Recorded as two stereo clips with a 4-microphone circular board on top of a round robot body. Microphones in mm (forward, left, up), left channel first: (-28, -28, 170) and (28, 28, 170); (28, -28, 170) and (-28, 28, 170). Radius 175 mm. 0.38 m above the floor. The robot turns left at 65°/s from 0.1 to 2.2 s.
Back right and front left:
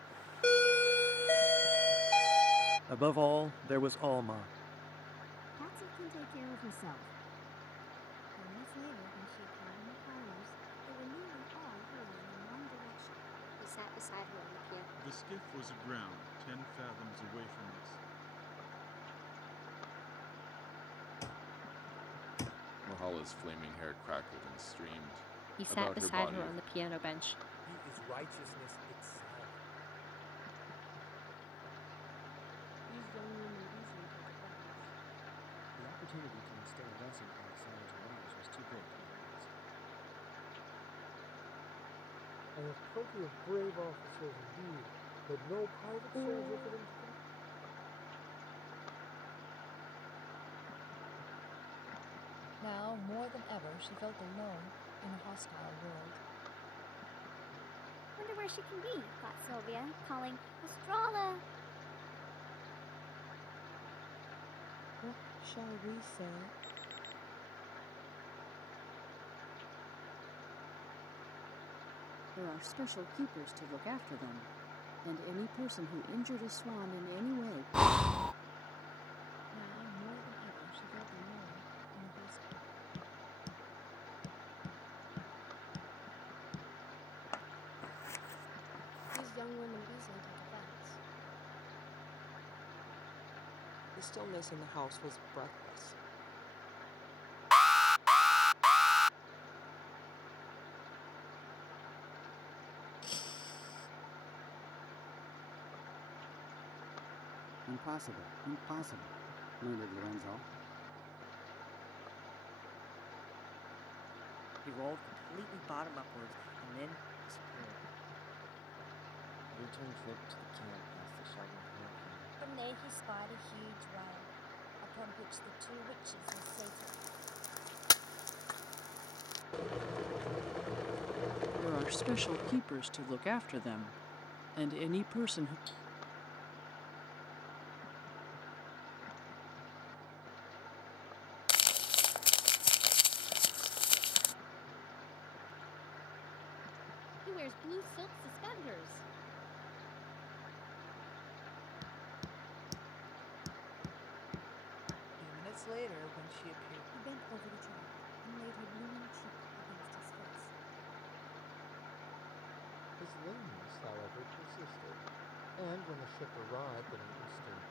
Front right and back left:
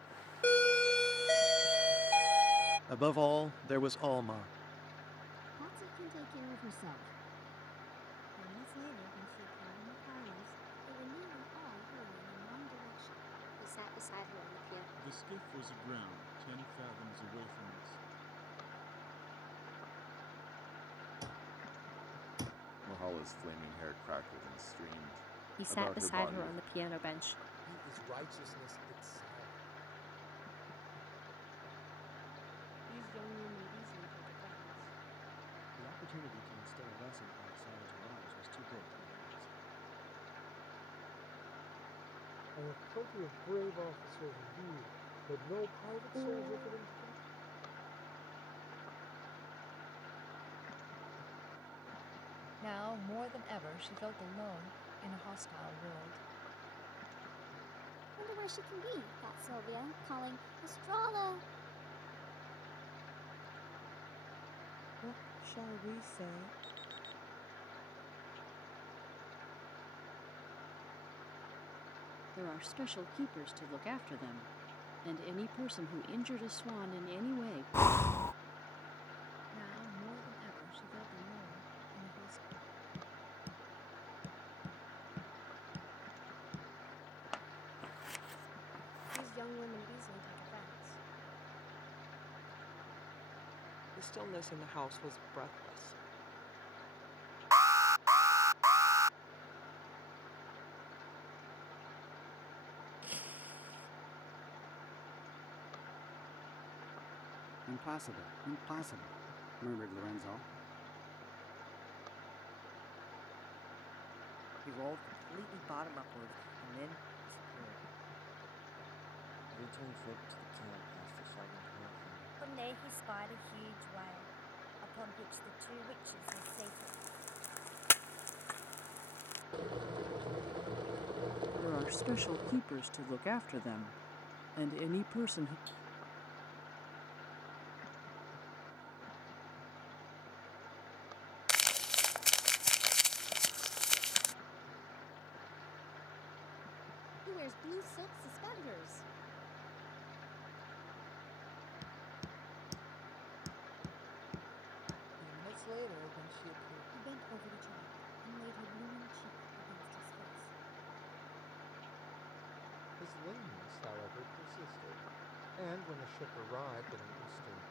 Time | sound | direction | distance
0.4 | a doorbell | 80° right | ?
2.9 | a man speaking | 30° left | ?
5.6 | a woman speaking | 160° left | ?
8.4 | a woman speaking | 105° right | ?
10.9 | a woman speaking | 175° left | ?
13.6 | a woman speaking | 90° right | ?
15.0 | a man speaking | 145° left | ?
21.2 | an alarm clock | 175° left | ?
22.9 | a man speaking | 140° left | ?
25.6 | a woman speaking | 80° right | ?
27.7 | a man speaking | 165° left | ?
32.9 | a woman speaking | 140° right | ?
35.8 | a man speaking | 125° right | ?
42.6 | a man speaking | 70° right | ?
46.1 | a piano | 160° left | ?
52.6 | a woman speaking | 145° right | ?
58.2 | a woman speaking | 115° left | ?
65.0 | a woman speaking | 105° right | ?
66.6 | an alarm clock | 165° left | ?
72.4 | a woman speaking | 60° left | ?
77.7 | breathing | 30° right | ?
79.5 | a woman speaking | 130° right | ?
82.5 | tapping | 160° right | ?
87.3 | scissors | 135° right | ?
89.1 | a woman speaking | 100° right | ?
94.0 | a woman speaking | 120° right | ?
97.5 | an alarm | 130° left | ?
103.0 | breaking glass | 155° right | ?
107.7 | a man speaking | 40° left | ?
114.7 | a man speaking | 145° left | ?
119.5 | a man speaking | 100° right | ?
122.4 | a woman speaking | 65° left | ?
126.3 | frying | 105° right | ?
129.5 | boiling | 140° left | ?
131.6 | a woman speaking | 55° right | ?
135.7 | dishes clattering | 160° right | ?
141.5 | crumpling | 130° right | ?
147.3 | a woman speaking | 70° right | ?
151.8 | tapping | 85° left | ?
155.2 | a woman speaking | 130° left | ?
156.9 | a woman speaking | 165° left | ?
163.0 | a man speaking | 140° right | ?